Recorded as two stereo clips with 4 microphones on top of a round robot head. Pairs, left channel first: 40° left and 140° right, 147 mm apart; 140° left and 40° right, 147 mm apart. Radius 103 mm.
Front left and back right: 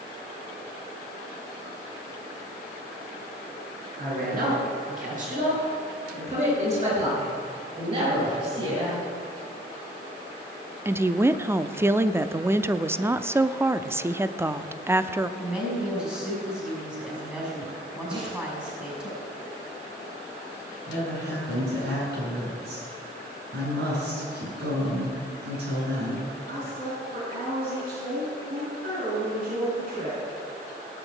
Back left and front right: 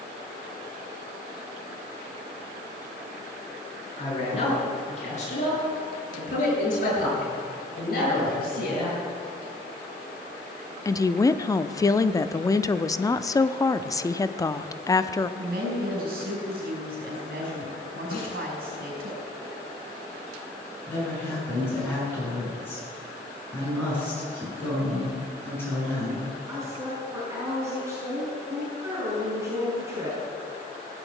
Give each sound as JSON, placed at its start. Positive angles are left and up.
{"t": 4.0, "sound": "a man speaking", "azimuth_deg": -165, "distance_m": 7.0}
{"t": 10.8, "sound": "a woman speaking", "azimuth_deg": 170, "distance_m": 0.7}
{"t": 15.4, "sound": "a woman speaking", "azimuth_deg": -55, "distance_m": 5.5}
{"t": 18.1, "sound": "a snare drum", "azimuth_deg": 160, "distance_m": 7.5}
{"t": 20.9, "sound": "a woman speaking", "azimuth_deg": -145, "distance_m": 8.0}
{"t": 26.5, "sound": "a woman speaking", "azimuth_deg": -110, "distance_m": 6.0}